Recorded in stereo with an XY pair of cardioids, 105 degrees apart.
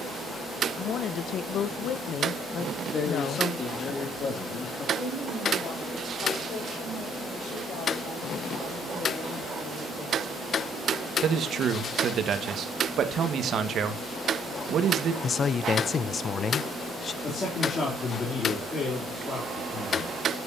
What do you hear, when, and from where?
0.8 s a woman speaking: 65° left, 0.8 m
2.9 s a man speaking: 50° left, 2.5 m
5.0 s a woman speaking: 60° left, 6.5 m
11.2 s a man speaking: 55° right, 1.5 m
15.2 s a man speaking: 45° left, 0.6 m
17.2 s a man speaking: 45° left, 3 m